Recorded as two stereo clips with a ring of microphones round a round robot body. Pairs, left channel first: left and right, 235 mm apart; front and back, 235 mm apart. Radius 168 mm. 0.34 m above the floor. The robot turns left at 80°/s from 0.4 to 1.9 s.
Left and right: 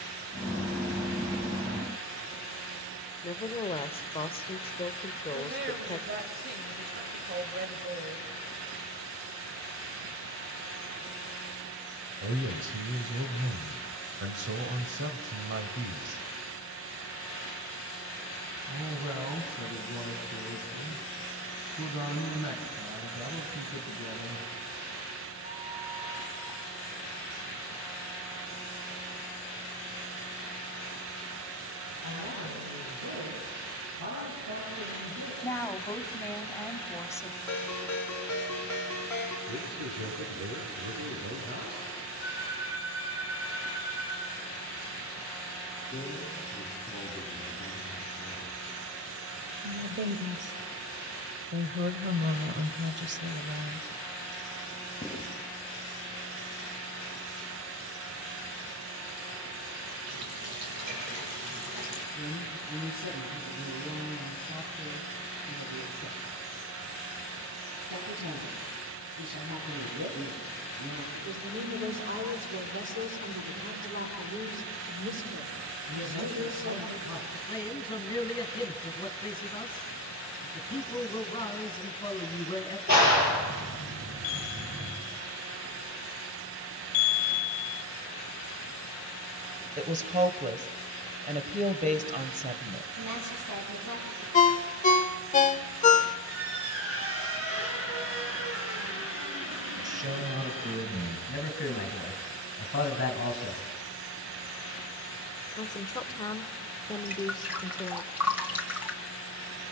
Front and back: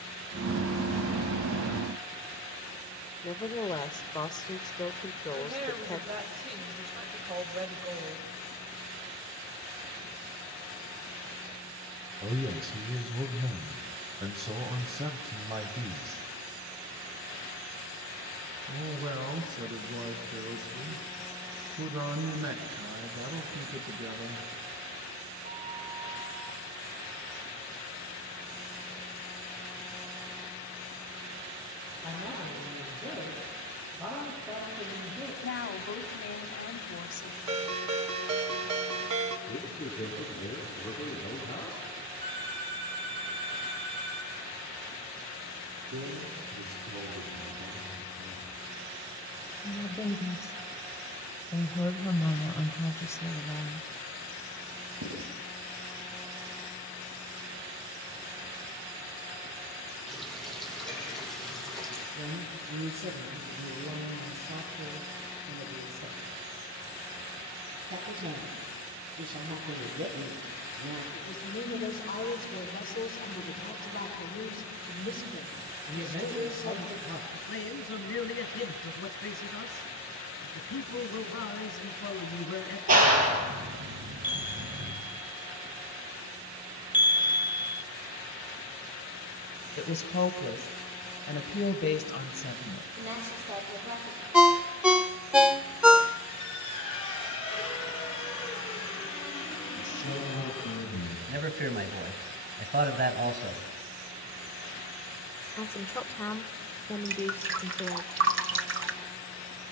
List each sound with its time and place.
3.2 s a woman speaking: 55° left, 1.0 m
5.3 s a woman speaking: 120° right, 1.8 m
12.2 s a man speaking: 115° right, 1.6 m
18.7 s a man speaking: 160° right, 2 m
25.4 s a flute: 30° right, 1.5 m
32.0 s a man speaking: 105° right, 9 m
35.4 s a woman speaking: 15° left, 2 m
37.5 s a ringtone: 170° left, 1.9 m
39.5 s a man speaking: 75° right, 8 m
42.2 s a phone ringing: 175° right, 5.5 m
45.9 s a man speaking: straight behind, 4.5 m
49.6 s a woman speaking: 75° right, 1.5 m
55.0 s writing: 170° left, 8 m
60.1 s a running tap: 105° right, 7 m
62.1 s a man speaking: 140° right, 7 m
67.9 s a woman speaking: 135° right, 7 m
71.1 s a woman speaking: 60° right, 9.5 m
75.9 s a man speaking: 120° right, 5.5 m
77.3 s a man speaking: 20° left, 3 m
82.9 s a clap: 155° right, 7.5 m
84.2 s a chime: 95° left, 0.7 m
89.8 s a woman speaking: 35° right, 1.9 m
93.0 s a woman speaking: 120° right, 8.5 m
94.3 s a ringtone: 95° left, 0.8 m
96.3 s a squeak: 70° right, 4.5 m
99.8 s a man speaking: 35° right, 6.5 m
101.3 s a man speaking: 145° left, 2.5 m
105.6 s a woman speaking: 60° left, 0.8 m
107.0 s dripping: 170° right, 1.3 m